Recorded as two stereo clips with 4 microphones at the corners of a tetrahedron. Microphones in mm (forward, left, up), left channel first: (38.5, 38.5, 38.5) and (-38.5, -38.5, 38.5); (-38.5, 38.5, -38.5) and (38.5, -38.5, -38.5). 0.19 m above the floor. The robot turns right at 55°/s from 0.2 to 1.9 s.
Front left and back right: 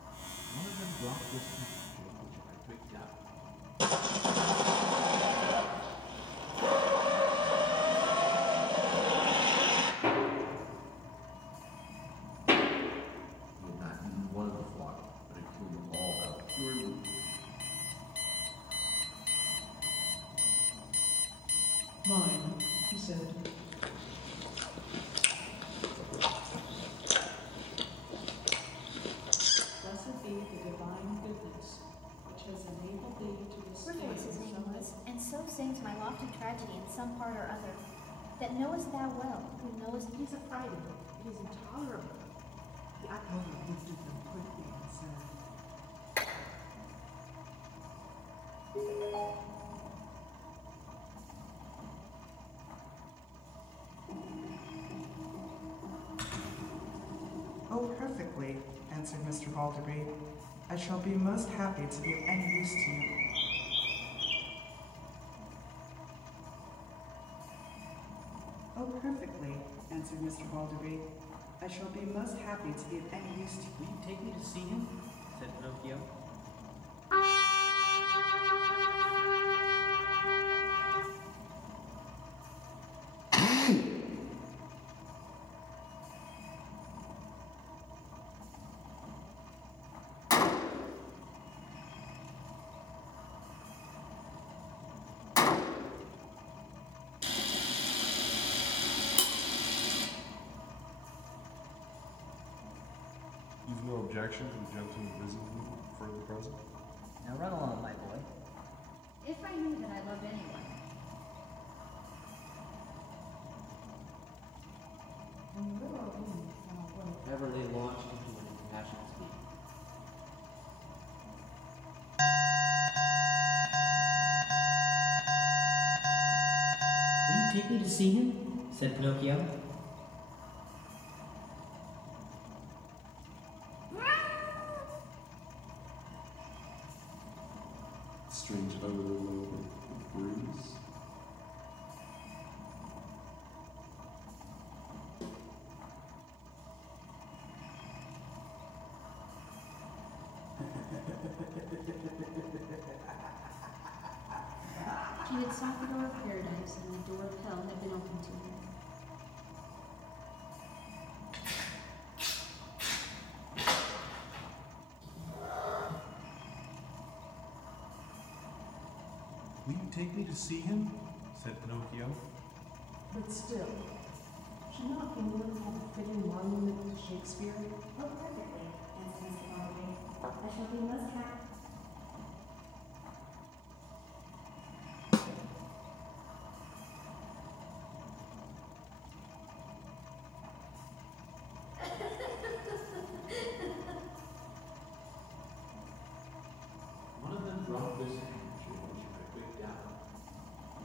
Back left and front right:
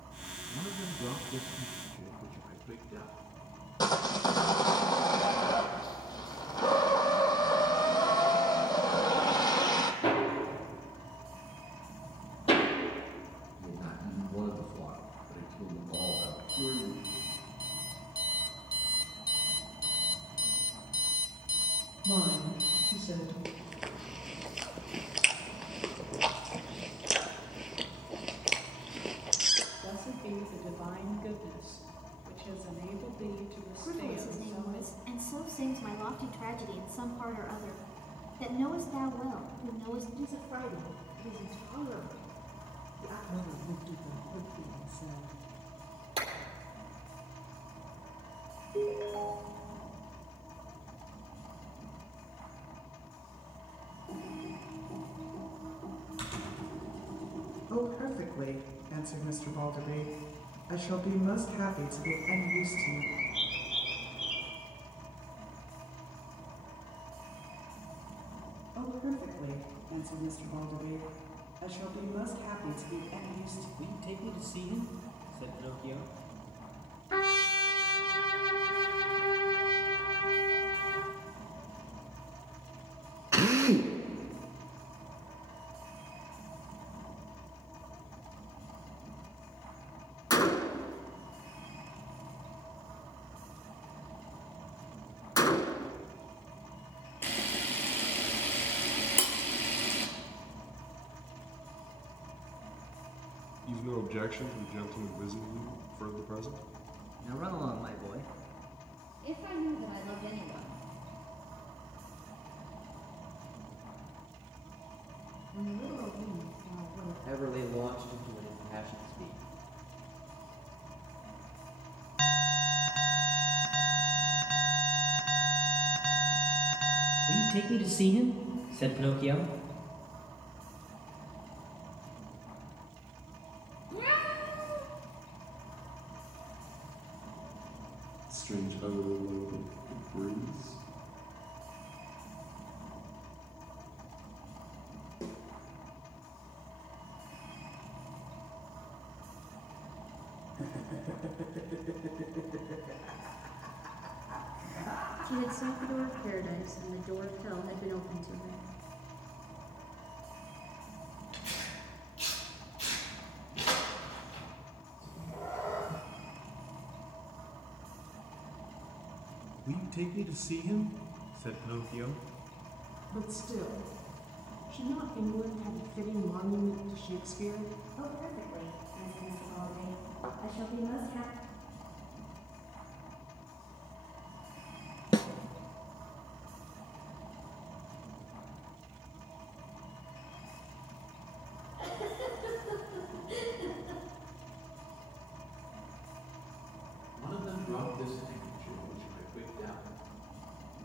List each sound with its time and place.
0.5 s a man speaking: 170° left, 1.3 m; by 3.1 s 110° right, 1.3 m
3.8 s sawing: 175° right, 0.8 m
10.0 s hammering: 160° left, 5.5 m
13.6 s a man speaking: 165° left, 2.5 m
15.9 s an alarm clock: 150° left, 0.6 m
22.1 s a woman speaking: 125° left, 5 m
23.4 s chewing: 40° left, 0.7 m
29.8 s a woman speaking: 115° right, 3 m
33.9 s a woman speaking: 90° left, 1.2 m
40.1 s a woman speaking: 50° right, 2 m
43.3 s a woman speaking: 110° left, 2 m
46.2 s a clap: 25° right, 3.5 m
48.7 s a ringtone: 15° left, 1.7 m
54.1 s typing on a keyboard: 115° left, 6 m
57.7 s a woman speaking: 140° left, 1.9 m
62.0 s a bird: 130° right, 1.9 m
68.8 s a woman speaking: 50° right, 3.5 m
73.8 s a man speaking: 60° right, 3 m
77.1 s a trumpet: 90° left, 0.6 m
83.3 s a drill: 5° left, 0.8 m
90.3 s a gunshot: 95° left, 0.5 m
97.2 s a camera shutter: 155° right, 1.5 m
103.7 s a man speaking: 65° left, 1.0 m
107.2 s a man speaking: 105° right, 1.2 m
109.2 s a woman speaking: 25° right, 2.5 m
115.5 s a woman speaking: 65° left, 1.7 m
117.2 s a man speaking: 30° left, 2.5 m
122.2 s an alarm: 160° right, 1.0 m
127.3 s a man speaking: 145° right, 3 m
133.9 s a cat meowing: 110° left, 1.2 m
138.3 s a man speaking: 15° left, 3.5 m
145.2 s a snare drum: 80° left, 3 m
150.6 s laughter: 145° right, 1.9 m
155.2 s a woman speaking: 80° left, 1.6 m
161.3 s tearing paper: 125° left, 4 m
165.0 s a cat meowing: 160° right, 1.1 m
169.7 s a man speaking: 5° left, 1.2 m
173.1 s a woman speaking: 140° right, 1.5 m
178.0 s a woman speaking: 170° right, 4.5 m
180.2 s a thud: 160° left, 3 m
185.1 s a snare drum: 95° left, 0.5 m
191.8 s a giggle: 130° left, 5.5 m
197.2 s a man speaking: 175° right, 5.5 m